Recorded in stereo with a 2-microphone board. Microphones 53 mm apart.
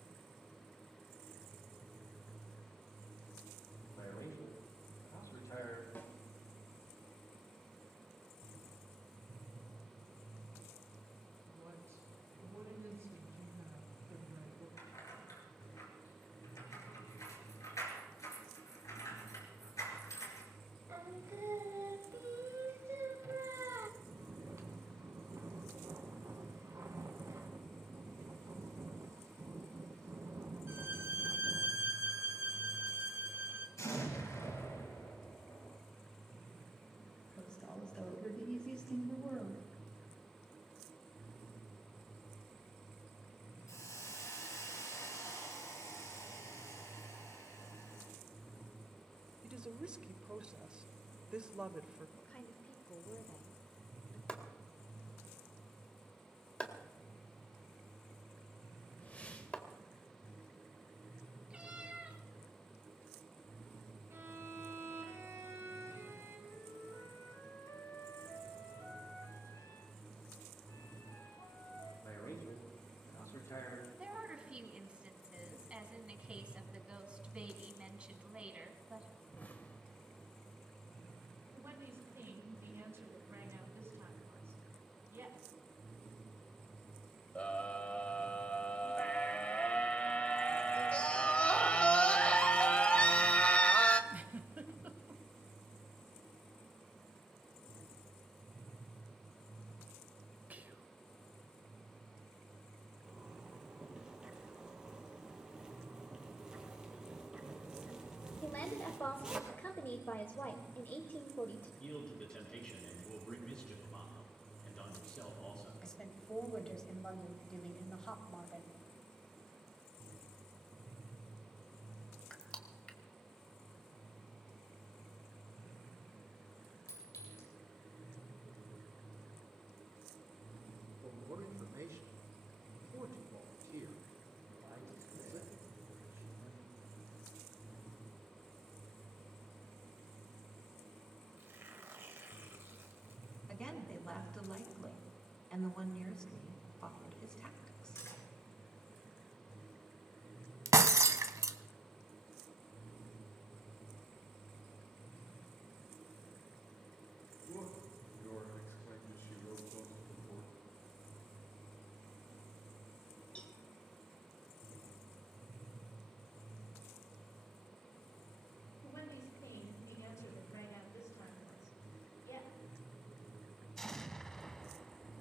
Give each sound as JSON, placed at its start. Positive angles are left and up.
{"t": 3.9, "sound": "a man speaking", "side_deg": 85, "distance_m": 9.0}
{"t": 6.0, "sound": "a snare drum", "side_deg": 40, "distance_m": 1.8}
{"t": 11.5, "sound": "a woman speaking", "side_deg": -50, "distance_m": 5.0}
{"t": 14.8, "sound": "keys jangling", "side_deg": 80, "distance_m": 5.0}
{"t": 20.9, "sound": "singing", "side_deg": -60, "distance_m": 1.2}
{"t": 24.0, "sound": "snoring", "side_deg": -75, "distance_m": 2.5}
{"t": 30.7, "sound": "a violin", "side_deg": -45, "distance_m": 1.6}
{"t": 33.8, "sound": "an explosion", "side_deg": 75, "distance_m": 8.5}
{"t": 37.0, "sound": "a woman speaking", "side_deg": 20, "distance_m": 2.5}
{"t": 43.7, "sound": "a hiss", "side_deg": 80, "distance_m": 9.5}
{"t": 49.4, "sound": "a woman speaking", "side_deg": -20, "distance_m": 1.0}
{"t": 52.2, "sound": "a woman speaking", "side_deg": 25, "distance_m": 0.9}
{"t": 54.3, "sound": "chopping", "side_deg": 20, "distance_m": 1.7}
{"t": 59.0, "sound": "a whoosh", "side_deg": 30, "distance_m": 1.8}
{"t": 61.5, "sound": "a cat meowing", "side_deg": -20, "distance_m": 1.9}
{"t": 64.1, "sound": "a violin", "side_deg": -50, "distance_m": 5.5}
{"t": 66.5, "sound": "a flute", "side_deg": 70, "distance_m": 9.5}
{"t": 72.0, "sound": "a man speaking", "side_deg": 80, "distance_m": 4.5}
{"t": 74.0, "sound": "a woman speaking", "side_deg": -20, "distance_m": 2.5}
{"t": 79.3, "sound": "an explosion", "side_deg": 35, "distance_m": 1.2}
{"t": 81.5, "sound": "a woman speaking", "side_deg": -50, "distance_m": 4.0}
{"t": 87.3, "sound": "a scream", "side_deg": 25, "distance_m": 1.4}
{"t": 94.1, "sound": "a giggle", "side_deg": -30, "distance_m": 1.1}
{"t": 100.5, "sound": "whispering", "side_deg": -30, "distance_m": 1.3}
{"t": 103.0, "sound": "a zipper", "side_deg": -15, "distance_m": 3.0}
{"t": 108.4, "sound": "a woman speaking", "side_deg": 40, "distance_m": 1.2}
{"t": 111.8, "sound": "a man speaking", "side_deg": 15, "distance_m": 3.0}
{"t": 115.8, "sound": "a woman speaking", "side_deg": 15, "distance_m": 2.5}
{"t": 122.3, "sound": "crushing", "side_deg": 20, "distance_m": 1.7}
{"t": 126.9, "sound": "a clink", "side_deg": 85, "distance_m": 7.5}
{"t": 131.0, "sound": "a man speaking", "side_deg": -70, "distance_m": 3.5}
{"t": 134.5, "sound": "a woman speaking", "side_deg": -55, "distance_m": 6.0}
{"t": 141.4, "sound": "tearing paper", "side_deg": -45, "distance_m": 1.6}
{"t": 143.5, "sound": "a woman speaking", "side_deg": 15, "distance_m": 3.5}
{"t": 147.9, "sound": "cutlery clinking", "side_deg": 60, "distance_m": 3.0}
{"t": 150.7, "sound": "breaking glass", "side_deg": -80, "distance_m": 0.8}
{"t": 157.5, "sound": "a man speaking", "side_deg": 50, "distance_m": 4.5}
{"t": 163.3, "sound": "a cowbell", "side_deg": 20, "distance_m": 1.6}
{"t": 168.8, "sound": "a woman speaking", "side_deg": 70, "distance_m": 6.5}
{"t": 173.8, "sound": "an explosion", "side_deg": 10, "distance_m": 0.6}